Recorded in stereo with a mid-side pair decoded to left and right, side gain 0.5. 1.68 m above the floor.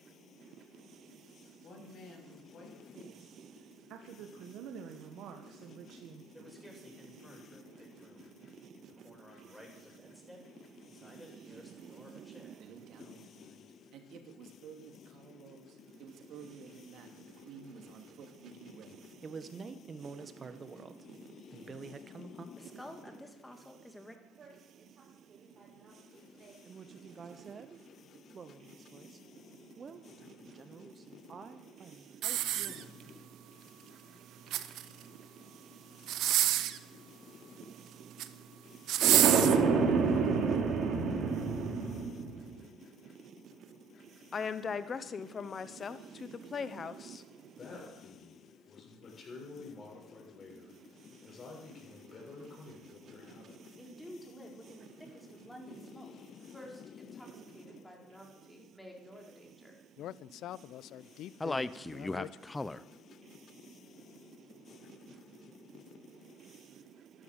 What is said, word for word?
One man with white face. After the preliminary remarks in which he... There was scarcely any furniture in the big room. The corner on the right was a bedstead. Beside it, nearest the door, a chair. They looked down, and if it was earlier than Carlos, it was earlier than that. The queen was on foot in the way. It was night in Mona's part of the world, and Billy had come upon... The skull of this fossil is a rick... And what do you think I said? Lowering his voice. Well, generals, I am ice ready. I am digressing from myself to the playhouse. That was materially modified later, as I became better acquainted with their habit. You're doomed to live within the thickest of London smoke. First, intoxicated by the novelty, may ignore the danger. North and south of us are deep. I like you. You have color.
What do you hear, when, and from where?
1.6 s a woman speaking: 55° left, 8.5 m
3.9 s a woman speaking: 65° right, 1.5 m
6.3 s a man speaking: 10° left, 7 m
12.6 s a man speaking: 65° right, 2.5 m
19.2 s a man speaking: 35° right, 1.5 m
22.6 s a woman speaking: 10° left, 2.5 m
24.2 s a woman speaking: 40° right, 4.5 m
26.6 s a woman speaking: 35° right, 0.9 m
32.2 s a hiss: 70° right, 0.9 m
39.0 s an explosion: 60° right, 3 m
44.3 s a woman speaking: 40° left, 1.0 m
47.6 s a man speaking: 40° left, 7 m
53.8 s a woman speaking: 5° left, 5 m
56.4 s a woman speaking: 5° left, 5 m
60.0 s a man speaking: 65° left, 0.5 m
61.4 s a man speaking: 20° left, 0.6 m